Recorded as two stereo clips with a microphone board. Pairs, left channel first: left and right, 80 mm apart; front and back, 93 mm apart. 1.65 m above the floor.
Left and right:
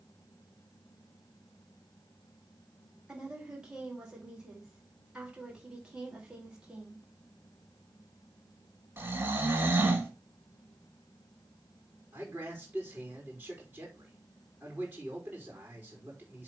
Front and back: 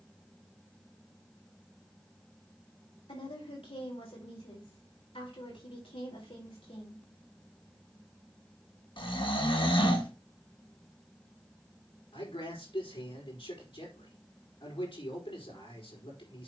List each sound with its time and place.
3.1 s a woman speaking: 10° right, 4.5 m
9.0 s snoring: 25° right, 1.9 m
12.1 s a man speaking: 20° right, 4.5 m